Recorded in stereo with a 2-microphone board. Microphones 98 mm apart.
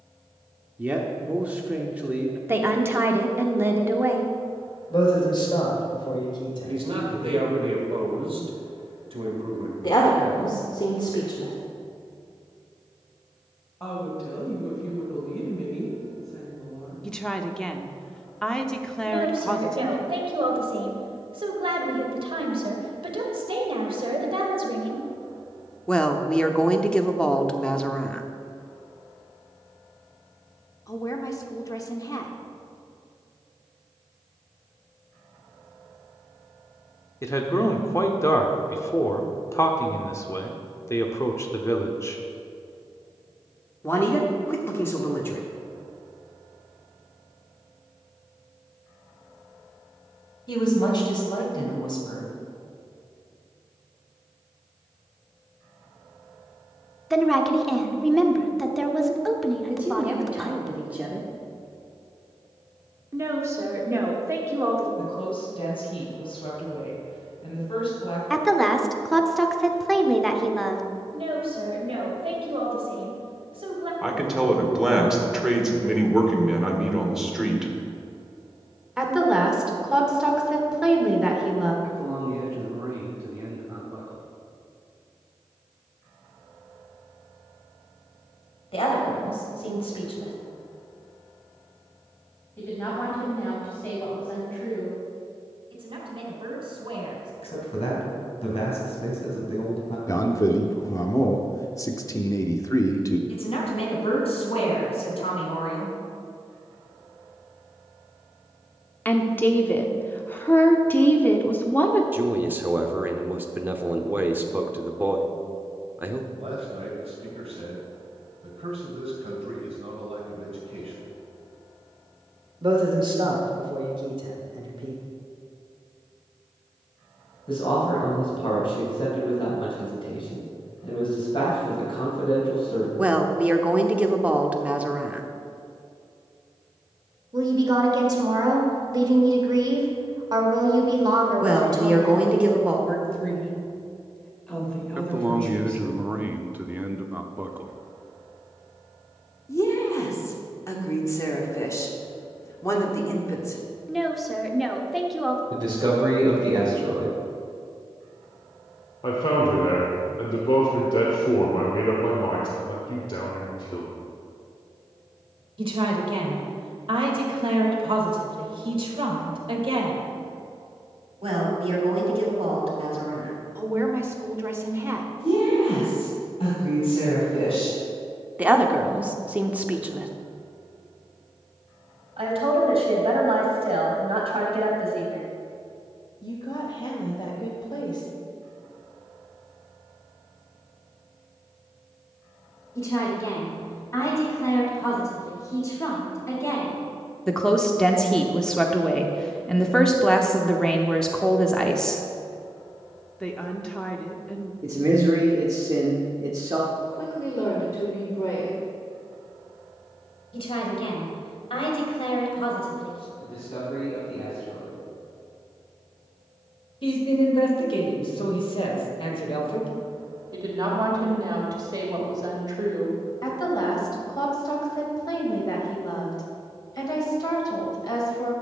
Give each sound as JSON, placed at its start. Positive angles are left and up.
{"t": 0.8, "sound": "a man speaking", "side_deg": -15, "distance_m": 0.9}
{"t": 2.5, "sound": "a woman speaking", "side_deg": -20, "distance_m": 0.9}
{"t": 4.9, "sound": "a man speaking", "side_deg": 55, "distance_m": 1.8}
{"t": 6.7, "sound": "a man speaking", "side_deg": -60, "distance_m": 2.5}
{"t": 9.8, "sound": "a woman speaking", "side_deg": 50, "distance_m": 1.1}
{"t": 13.8, "sound": "a woman speaking", "side_deg": 35, "distance_m": 2.5}
{"t": 17.0, "sound": "a woman speaking", "side_deg": 5, "distance_m": 0.7}
{"t": 19.1, "sound": "a woman speaking", "side_deg": -60, "distance_m": 1.7}
{"t": 25.9, "sound": "a woman speaking", "side_deg": 10, "distance_m": 0.7}
{"t": 30.9, "sound": "a woman speaking", "side_deg": 35, "distance_m": 0.9}
{"t": 37.2, "sound": "a man speaking", "side_deg": 30, "distance_m": 0.9}
{"t": 43.8, "sound": "a man speaking", "side_deg": 25, "distance_m": 1.1}
{"t": 50.5, "sound": "a woman speaking", "side_deg": 45, "distance_m": 2.5}
{"t": 57.1, "sound": "a woman speaking", "side_deg": 0, "distance_m": 1.0}
{"t": 59.7, "sound": "a woman speaking", "side_deg": -15, "distance_m": 1.0}
{"t": 63.1, "sound": "a woman speaking", "side_deg": -25, "distance_m": 1.4}
{"t": 65.0, "sound": "a woman speaking", "side_deg": 55, "distance_m": 3.0}
{"t": 68.3, "sound": "a woman speaking", "side_deg": 0, "distance_m": 0.9}
{"t": 71.1, "sound": "a woman speaking", "side_deg": -65, "distance_m": 2.5}
{"t": 74.0, "sound": "a man speaking", "side_deg": -5, "distance_m": 1.5}
{"t": 79.0, "sound": "a woman speaking", "side_deg": -5, "distance_m": 1.6}
{"t": 81.8, "sound": "a man speaking", "side_deg": -30, "distance_m": 1.2}
{"t": 88.7, "sound": "a woman speaking", "side_deg": 65, "distance_m": 3.0}
{"t": 92.6, "sound": "a woman speaking", "side_deg": 30, "distance_m": 3.5}
{"t": 95.7, "sound": "a woman speaking", "side_deg": -55, "distance_m": 3.0}
{"t": 97.4, "sound": "a man speaking", "side_deg": 75, "distance_m": 3.5}
{"t": 100.1, "sound": "a man speaking", "side_deg": 35, "distance_m": 0.8}
{"t": 103.3, "sound": "a woman speaking", "side_deg": 70, "distance_m": 3.5}
{"t": 109.0, "sound": "a woman speaking", "side_deg": 20, "distance_m": 0.9}
{"t": 112.1, "sound": "a man speaking", "side_deg": -20, "distance_m": 0.9}
{"t": 116.4, "sound": "a man speaking", "side_deg": -65, "distance_m": 3.0}
{"t": 122.6, "sound": "a man speaking", "side_deg": -50, "distance_m": 1.3}
{"t": 127.5, "sound": "a man speaking", "side_deg": 55, "distance_m": 3.5}
{"t": 133.0, "sound": "a woman speaking", "side_deg": -15, "distance_m": 0.9}
{"t": 137.3, "sound": "a woman speaking", "side_deg": -40, "distance_m": 1.8}
{"t": 141.4, "sound": "a woman speaking", "side_deg": -10, "distance_m": 1.6}
{"t": 142.9, "sound": "a man speaking", "side_deg": 10, "distance_m": 2.5}
{"t": 144.9, "sound": "a man speaking", "side_deg": -15, "distance_m": 0.7}
{"t": 149.5, "sound": "a woman speaking", "side_deg": 30, "distance_m": 1.5}
{"t": 153.9, "sound": "a woman speaking", "side_deg": 0, "distance_m": 1.1}
{"t": 155.5, "sound": "a man speaking", "side_deg": -45, "distance_m": 1.8}
{"t": 159.0, "sound": "a man speaking", "side_deg": 55, "distance_m": 1.3}
{"t": 165.6, "sound": "a woman speaking", "side_deg": -55, "distance_m": 1.9}
{"t": 171.2, "sound": "a woman speaking", "side_deg": -75, "distance_m": 3.5}
{"t": 173.6, "sound": "a woman speaking", "side_deg": -25, "distance_m": 1.2}
{"t": 175.2, "sound": "a woman speaking", "side_deg": 60, "distance_m": 3.5}
{"t": 178.4, "sound": "a woman speaking", "side_deg": -15, "distance_m": 0.8}
{"t": 182.2, "sound": "a woman speaking", "side_deg": -70, "distance_m": 3.5}
{"t": 186.2, "sound": "a woman speaking", "side_deg": 55, "distance_m": 1.7}
{"t": 192.8, "sound": "a woman speaking", "side_deg": 30, "distance_m": 1.8}
{"t": 197.3, "sound": "a woman speaking", "side_deg": 5, "distance_m": 0.7}
{"t": 203.2, "sound": "a woman speaking", "side_deg": 10, "distance_m": 0.7}
{"t": 204.6, "sound": "a man speaking", "side_deg": -35, "distance_m": 1.1}
{"t": 206.8, "sound": "a woman speaking", "side_deg": 35, "distance_m": 1.4}
{"t": 210.3, "sound": "a woman speaking", "side_deg": 60, "distance_m": 2.5}
{"t": 213.2, "sound": "a man speaking", "side_deg": 75, "distance_m": 4.0}
{"t": 216.8, "sound": "a man speaking", "side_deg": 60, "distance_m": 2.0}
{"t": 220.3, "sound": "a woman speaking", "side_deg": -40, "distance_m": 1.7}
{"t": 223.2, "sound": "a woman speaking", "side_deg": 40, "distance_m": 2.5}